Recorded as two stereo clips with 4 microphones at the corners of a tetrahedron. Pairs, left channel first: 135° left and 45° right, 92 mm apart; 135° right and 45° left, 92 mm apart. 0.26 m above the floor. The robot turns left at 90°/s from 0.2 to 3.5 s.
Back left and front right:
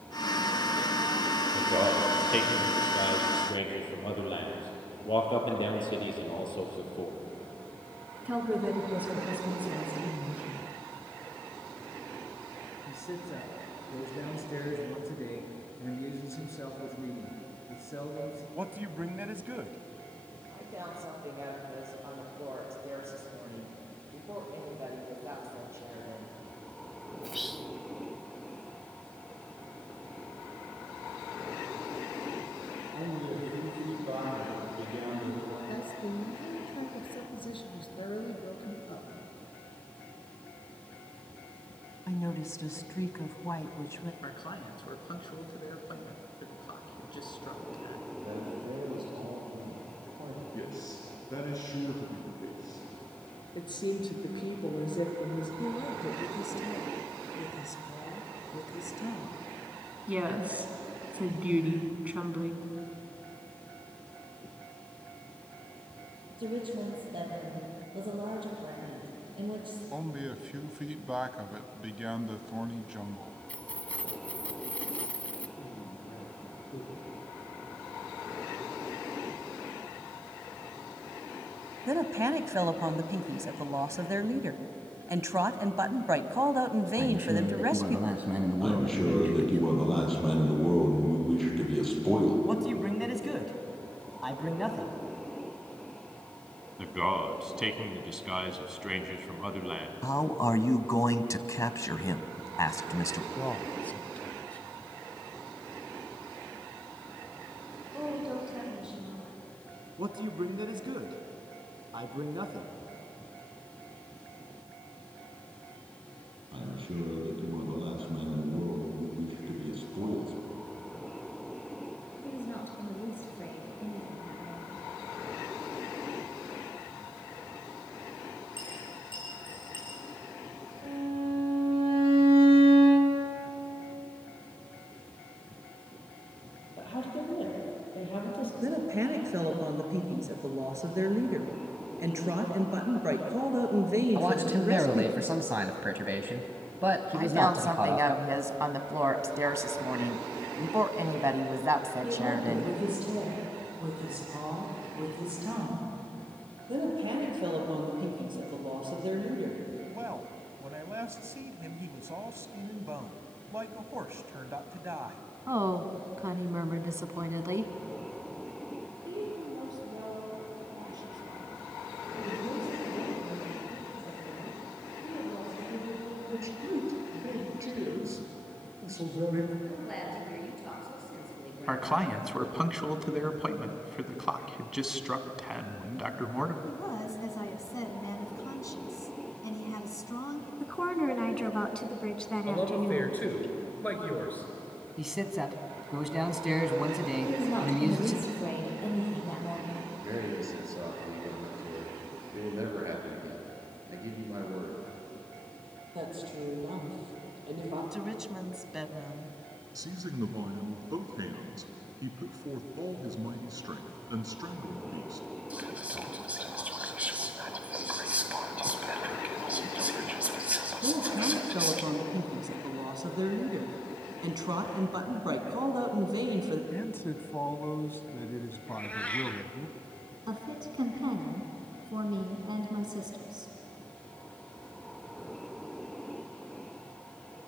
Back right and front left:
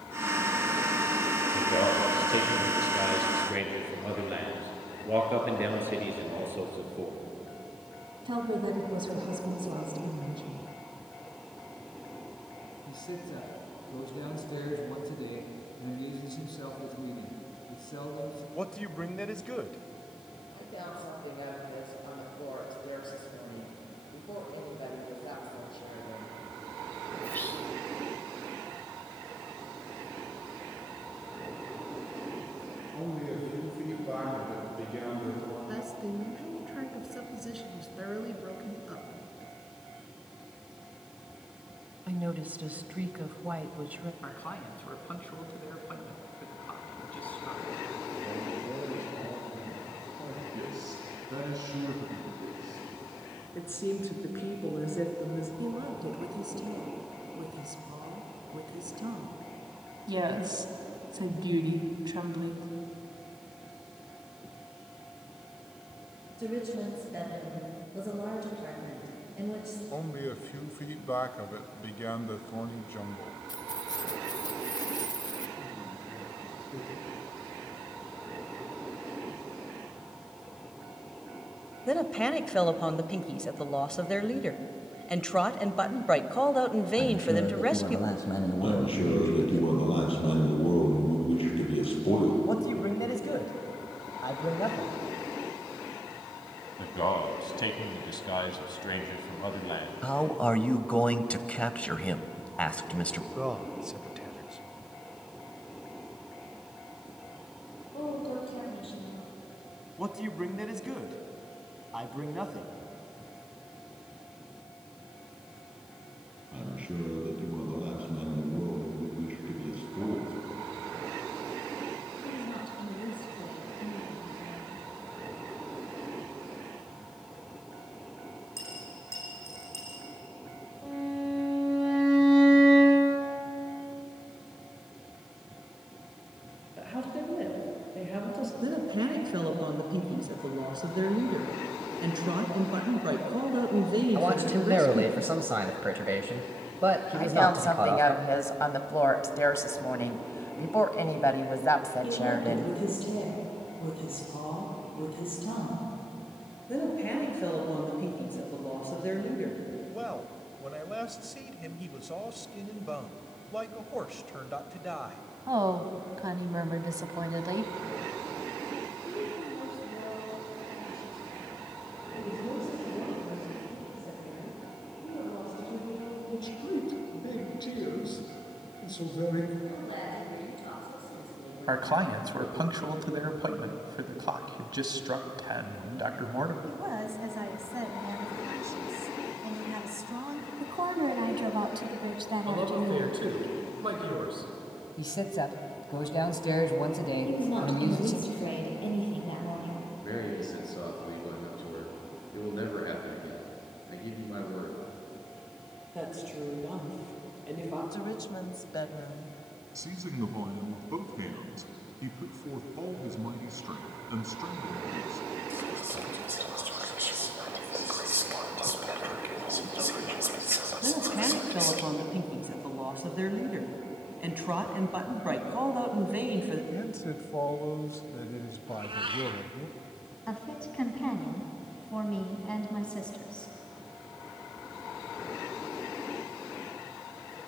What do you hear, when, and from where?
1.5 s a man speaking: 70° right, 5 m; by 7.2 s 110° left, 5 m
8.2 s a woman speaking: 25° left, 2.5 m
12.9 s a man speaking: 170° right, 3.5 m
18.6 s a man speaking: 70° right, 1.0 m
20.5 s a woman speaking: 105° right, 6 m
27.2 s whispering: 140° right, 0.9 m
32.9 s a man speaking: 45° right, 7 m
35.7 s a woman speaking: 130° left, 3.5 m
42.1 s a woman speaking: 110° left, 1.1 m
44.2 s a man speaking: 155° left, 2.5 m
48.2 s a man speaking: 75° right, 9.5 m
50.5 s a man speaking: 90° left, 3.5 m
53.5 s a woman speaking: 165° left, 4 m
55.6 s a woman speaking: 85° left, 3 m
60.1 s a woman speaking: 25° left, 2.5 m
66.4 s a woman speaking: 40° right, 6.5 m
69.9 s a man speaking: 115° right, 1.0 m
73.5 s keys jangling: 155° right, 1.2 m
75.6 s a man speaking: 140° left, 4.5 m
81.9 s a woman speaking: 60° right, 1.0 m
87.0 s a man speaking: 105° right, 1.6 m
88.6 s a man speaking: 140° right, 6 m
92.5 s a man speaking: 135° right, 1.7 m
96.8 s a man speaking: 125° right, 1.9 m
100.0 s a man speaking: 155° left, 1.3 m
103.3 s a man speaking: 115° left, 1.1 m
107.9 s a woman speaking: 125° right, 8 m
110.0 s a man speaking: 40° right, 1.9 m
116.5 s a man speaking: 30° right, 7.5 m
122.2 s a woman speaking: 160° right, 3.5 m
128.6 s a dropped coin: 165° left, 6.5 m
130.8 s a violin: 40° right, 9 m
136.8 s a woman speaking: 130° left, 6 m
138.6 s a woman speaking: 10° left, 3 m
144.2 s a man speaking: straight ahead, 1.3 m
147.1 s a woman speaking: 90° right, 1.5 m
152.0 s a woman speaking: 120° right, 8 m
156.7 s a woman speaking: 65° right, 6.5 m
159.9 s a man speaking: 45° right, 1.5 m
165.5 s a woman speaking: 5° left, 1.5 m
169.1 s a woman speaking: 85° right, 7 m
172.1 s a woman speaking: 165° left, 8.5 m
176.3 s a man speaking: 100° right, 4.5 m
179.7 s a woman speaking: 140° right, 5.5 m
181.7 s a man speaking: 40° left, 1.9 m
186.7 s a woman speaking: 95° left, 2 m
190.6 s a woman speaking: 55° left, 2 m
192.5 s a man speaking: 65° left, 4 m
195.0 s a man speaking: 130° right, 1.7 m
197.2 s a woman speaking: 160° right, 6 m
200.0 s a man speaking: 95° right, 5.5 m
205.9 s a woman speaking: 40° right, 7.5 m
207.9 s a woman speaking: 125° right, 1.4 m
209.8 s a man speaking: 5° right, 2.5 m
215.5 s whispering: 10° left, 1.3 m
220.8 s a woman speaking: 20° right, 2.5 m
226.7 s a man speaking: 175° right, 1.2 m
228.7 s a cat meowing: 60° left, 1.2 m
230.3 s a woman speaking: 60° right, 2 m